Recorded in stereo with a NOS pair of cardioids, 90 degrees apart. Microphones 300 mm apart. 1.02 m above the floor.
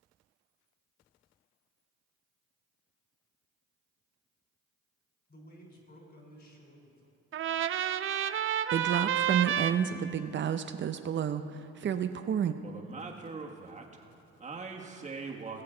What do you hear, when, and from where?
5.3 s a man speaking: 35° left, 3.5 m
7.3 s a trumpet: 45° right, 0.5 m
8.7 s a woman speaking: 40° right, 0.6 m
12.6 s a man speaking: 25° right, 1.7 m